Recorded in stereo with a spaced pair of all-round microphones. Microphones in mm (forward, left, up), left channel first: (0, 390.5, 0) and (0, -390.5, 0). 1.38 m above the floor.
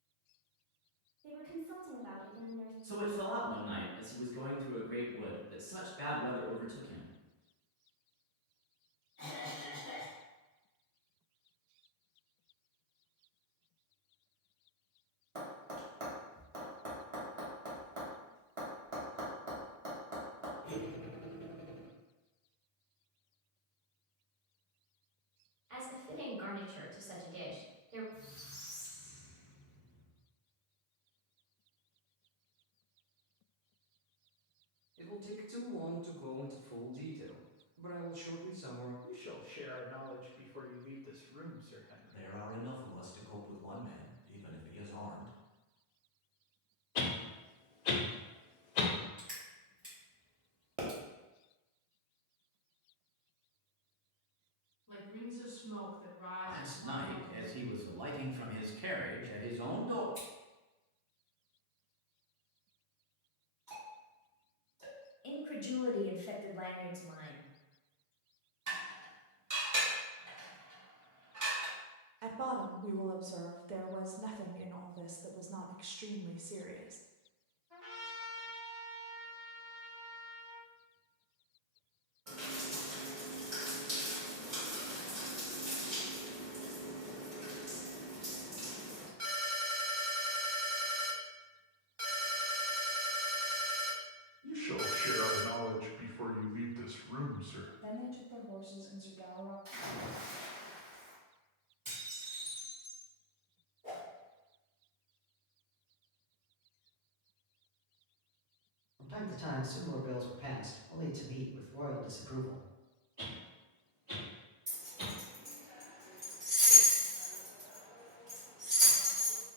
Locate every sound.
1.2 s a woman speaking: 65° right (ahead or behind), 1.6 m
2.8 s a man speaking: 80° right, 1.7 m
9.2 s a cough: 15° left (ahead or behind), 1.0 m
15.3 s tapping: 45° right (ahead or behind), 0.9 m
20.6 s cutlery clinking: 65° right (ahead or behind), 1.4 m
25.7 s a woman speaking: 75° right (ahead or behind), 1.4 m
28.1 s a squeak: 20° left (ahead or behind), 0.7 m
35.0 s a man speaking: 60° right (ahead or behind), 0.9 m
39.0 s a man speaking: 45° right (ahead or behind), 1.4 m
42.1 s a man speaking: 70° left (ahead or behind), 1.1 m
47.0 s a whoosh: 65° left (ahead or behind), 0.6 m
49.2 s crushing: 40° right (ahead or behind), 1.7 m
50.8 s a pop: 50° right (ahead or behind), 0.8 m
54.9 s a woman speaking: 25° left (ahead or behind), 1.1 m
56.5 s a man speaking: 35° right (ahead or behind), 0.6 m
60.1 s scissors: 80° right, 1.6 m
63.7 s ticking: 25° right (ahead or behind), 1.4 m
65.2 s a woman speaking: 40° left (ahead or behind), 0.7 m
68.7 s dishes clattering: 25° right (ahead or behind), 0.6 m
72.2 s a woman speaking: 70° right (ahead or behind), 0.7 m
77.7 s a trumpet: 35° right (ahead or behind), 1.5 m
82.3 s dripping: 75° right (ahead or behind), 1.7 m
89.2 s a ringtone: 40° right (ahead or behind), 0.7 m
94.4 s a man speaking: 65° right (ahead or behind), 1.2 m
97.8 s a woman speaking: 30° right (ahead or behind), 0.5 m
99.7 s a splash: 75° right (ahead or behind), 1.5 m
101.8 s dishes clattering: 50° right (ahead or behind), 1.9 m
103.8 s a whoosh: 85° right, 1.7 m
109.0 s a man speaking: 55° right (ahead or behind), 1.4 m
113.2 s a whoosh: 40° right (ahead or behind), 1.8 m
114.7 s keys jangling: 70° right (ahead or behind), 1.8 m